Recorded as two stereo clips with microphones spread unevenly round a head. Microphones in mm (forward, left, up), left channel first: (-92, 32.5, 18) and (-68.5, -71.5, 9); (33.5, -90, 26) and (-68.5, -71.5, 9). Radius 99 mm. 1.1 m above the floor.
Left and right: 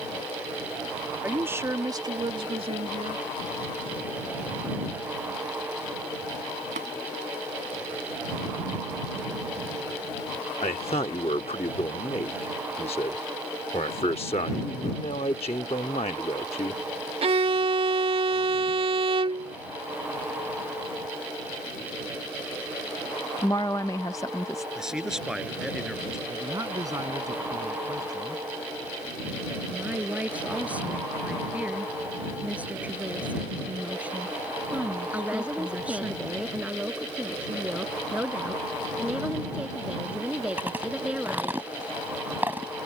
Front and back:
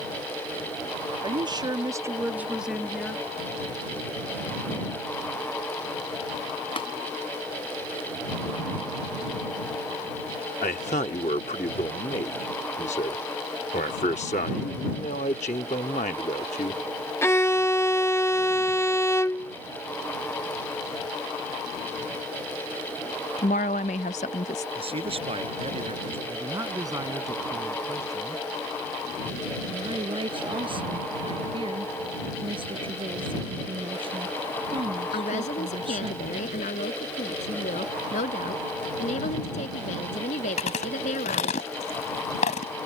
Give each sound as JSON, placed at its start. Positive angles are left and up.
{"t": 1.2, "sound": "a woman speaking", "azimuth_deg": -155}
{"t": 6.8, "sound": "tapping", "azimuth_deg": -40}
{"t": 10.6, "sound": "a man speaking", "azimuth_deg": 40}
{"t": 17.2, "sound": "a violin", "azimuth_deg": -80}
{"t": 23.4, "sound": "a woman speaking", "azimuth_deg": 30}
{"t": 24.8, "sound": "a man speaking", "azimuth_deg": -160}
{"t": 26.3, "sound": "a man speaking", "azimuth_deg": -135}
{"t": 29.7, "sound": "a woman speaking", "azimuth_deg": -155}
{"t": 35.1, "sound": "a woman speaking", "azimuth_deg": 10}
{"t": 40.6, "sound": "chewing", "azimuth_deg": 5}